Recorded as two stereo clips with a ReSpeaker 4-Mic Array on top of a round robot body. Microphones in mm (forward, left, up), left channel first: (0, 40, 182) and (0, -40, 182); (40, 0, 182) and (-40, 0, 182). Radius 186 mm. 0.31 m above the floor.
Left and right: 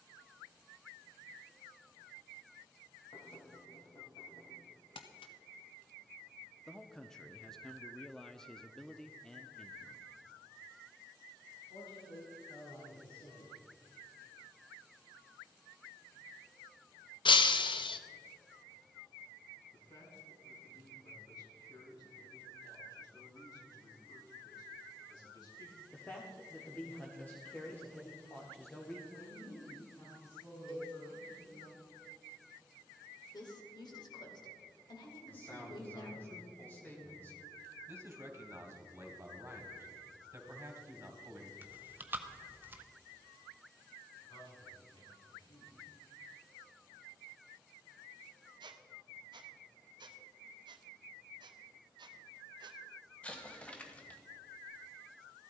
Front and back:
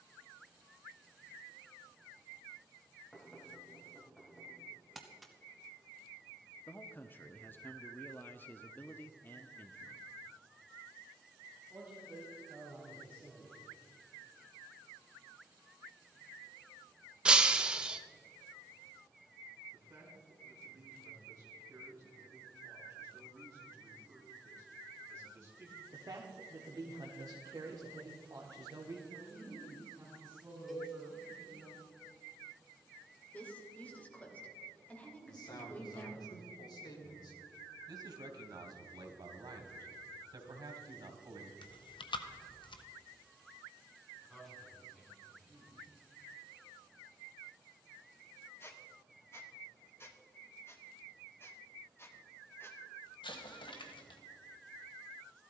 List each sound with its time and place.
3.1 s knocking: 80° left, 3 m
5.0 s crumpling: 90° left, 0.7 m
6.7 s a man speaking: 15° left, 0.9 m
11.7 s a man speaking: 110° left, 3.5 m
17.2 s breaking glass: 100° left, 0.7 m
19.7 s a man speaking: 125° left, 4.5 m
25.9 s a man speaking: 155° left, 1.8 m
29.1 s a woman speaking: 125° left, 5.5 m
30.7 s a cowbell: 95° left, 3.5 m
33.3 s a woman speaking: 70° left, 3 m
35.3 s a man speaking: 25° left, 3.5 m
37.9 s a man speaking: 150° right, 2.5 m
41.6 s chewing: 25° right, 0.6 m
44.1 s a man speaking: 90° left, 5 m
48.6 s a squeak: 60° right, 0.7 m
53.2 s an explosion: 15° left, 1.3 m